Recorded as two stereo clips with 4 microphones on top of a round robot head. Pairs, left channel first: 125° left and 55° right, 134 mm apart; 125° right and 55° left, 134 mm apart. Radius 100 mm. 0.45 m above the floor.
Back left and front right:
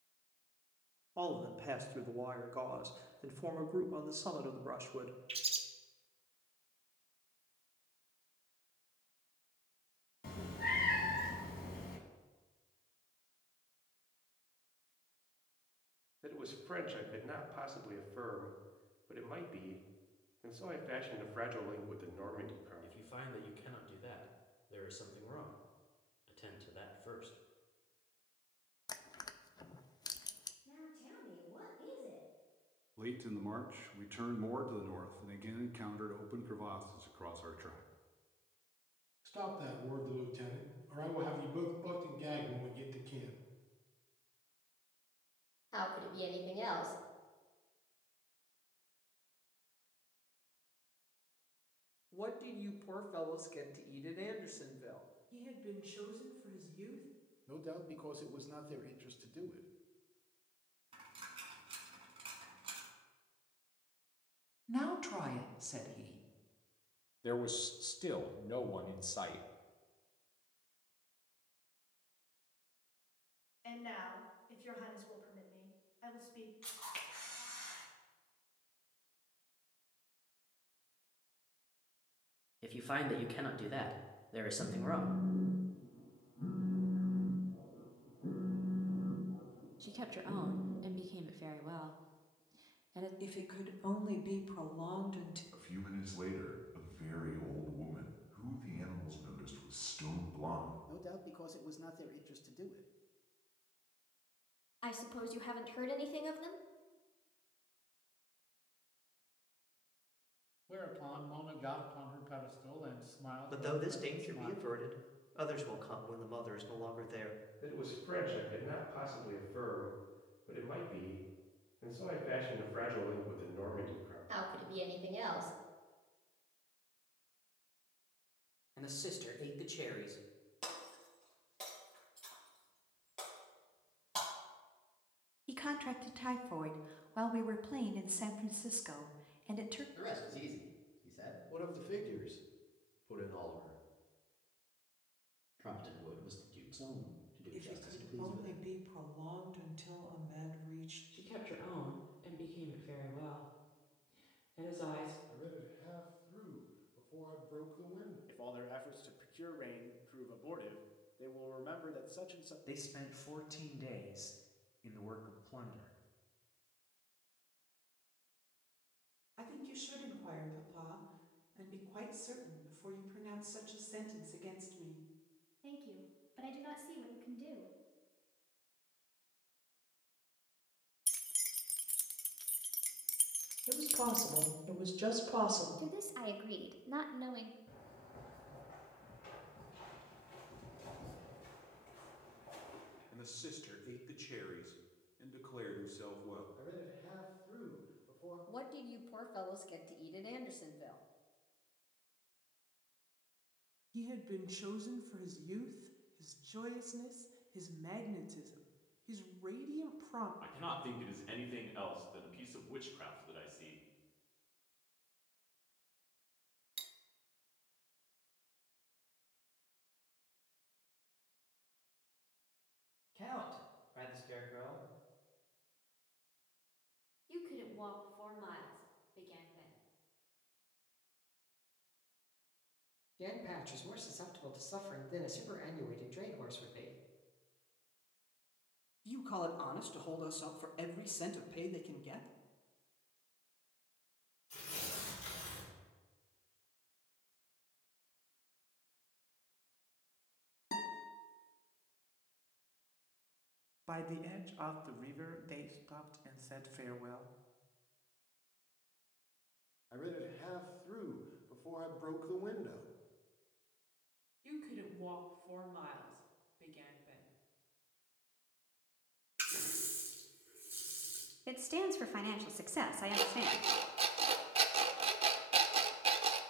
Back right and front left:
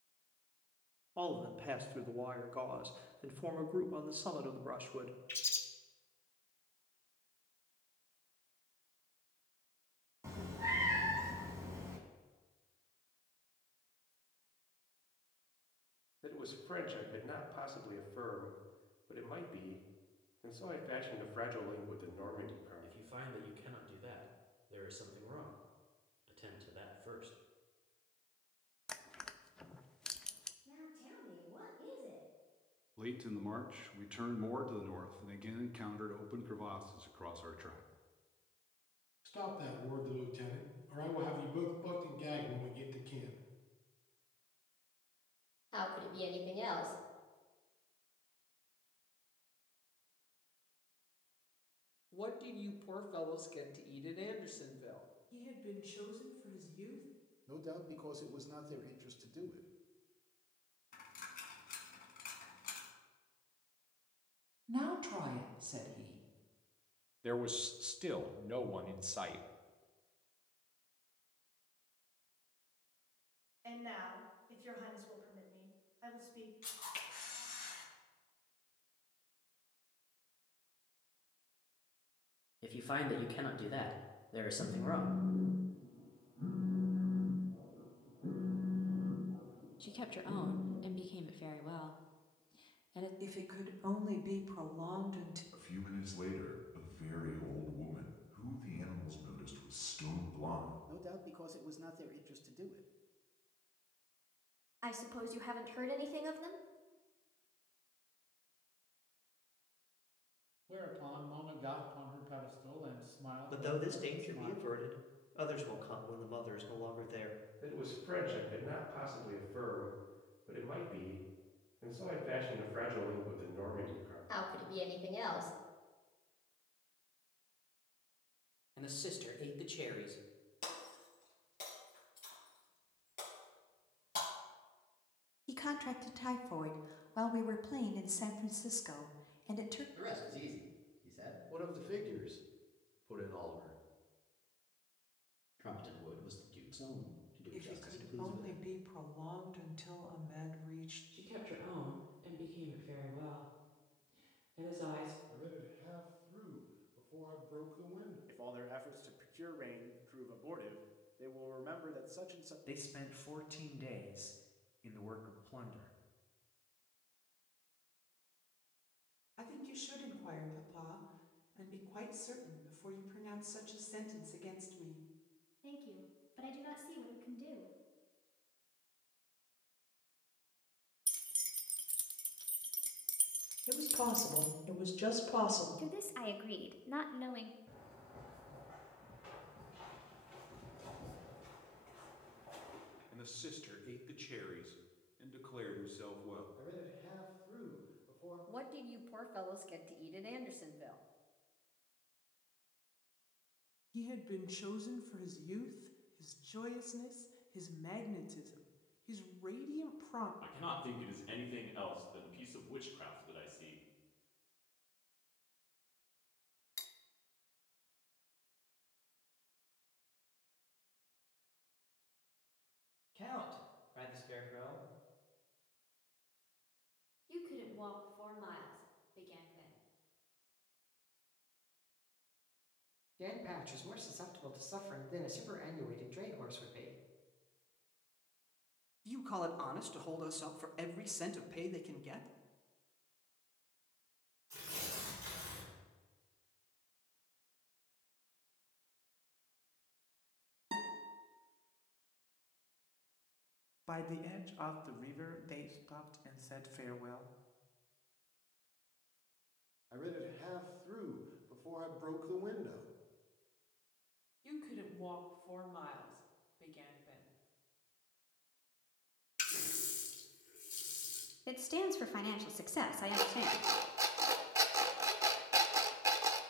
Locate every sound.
1.2 s a man speaking: 10° right, 0.8 m
5.3 s a bird: 60° right, 0.8 m
10.2 s a cat meowing: 125° left, 1.0 m
16.2 s a man speaking: 130° right, 1.4 m
22.8 s a man speaking: 90° left, 1.3 m
28.9 s crushing: 150° left, 0.5 m
30.6 s a woman speaking: 130° left, 3.5 m
33.0 s a man speaking: 15° right, 0.9 m
39.2 s a man speaking: 120° right, 3 m
45.7 s a woman speaking: 175° right, 1.9 m
52.1 s a woman speaking: 165° right, 1.0 m
55.3 s a woman speaking: 135° right, 3 m
57.5 s a man speaking: 15° left, 0.9 m
60.9 s a dropped coin: 105° right, 1.0 m
64.7 s a woman speaking: 35° left, 1.1 m
67.2 s a man speaking: 130° left, 0.8 m
73.6 s a woman speaking: 120° left, 2 m
76.6 s a camera shutter: 150° right, 2.5 m
82.6 s a man speaking: 150° right, 0.9 m
84.6 s a phone buzzing: 170° left, 2.5 m
89.8 s a woman speaking: 100° right, 0.9 m
93.2 s a woman speaking: 105° left, 1.2 m
95.5 s a man speaking: 150° right, 2.5 m
100.9 s a man speaking: 95° left, 0.8 m
104.8 s a woman speaking: 115° left, 1.1 m
110.7 s a man speaking: 60° left, 1.3 m
113.5 s a man speaking: 145° right, 1.3 m
117.6 s a man speaking: 130° left, 2.5 m
124.3 s a woman speaking: 70° right, 1.9 m
128.8 s a man speaking: 175° right, 1.3 m
130.6 s breaking glass: 145° right, 2.5 m
135.5 s a woman speaking: 115° right, 0.9 m
139.9 s a man speaking: 95° left, 3 m
141.5 s a man speaking: 135° left, 1.5 m
145.6 s a man speaking: 130° right, 3 m
147.5 s a woman speaking: 45° right, 1.3 m
151.1 s a woman speaking: 85° left, 1.4 m
155.3 s a man speaking: 80° left, 2 m
158.3 s a man speaking: 105° left, 0.9 m
162.7 s a man speaking: 170° left, 1.0 m
169.4 s a woman speaking: 120° right, 2 m
175.6 s a woman speaking: 145° right, 3 m
181.1 s keys jangling: 40° left, 0.6 m
183.7 s a woman speaking: 110° right, 1.6 m
185.8 s a woman speaking: 65° right, 0.7 m
187.7 s footsteps: 135° left, 3 m
193.1 s a man speaking: 165° left, 1.4 m
196.6 s a man speaking: 170° left, 2.5 m
198.5 s a woman speaking: 120° left, 0.9 m
203.9 s a woman speaking: 90° right, 0.9 m
210.4 s a man speaking: 155° right, 1.3 m
216.8 s cutlery clinking: 65° right, 0.5 m
223.2 s a man speaking: 175° right, 3 m
227.3 s a woman speaking: 175° left, 2.5 m
233.2 s a man speaking: 125° left, 1.8 m
239.1 s a man speaking: 140° left, 1.0 m
244.5 s tearing paper: 115° left, 2.5 m
250.7 s a guitar: 105° left, 1.1 m
253.9 s a man speaking: 95° right, 0.9 m
259.9 s a man speaking: 85° left, 1.2 m
264.4 s a woman speaking: 75° right, 2 m
269.4 s a running tap: 125° right, 1.1 m
271.5 s a woman speaking: 105° right, 0.9 m
273.1 s an alarm clock: 15° right, 0.6 m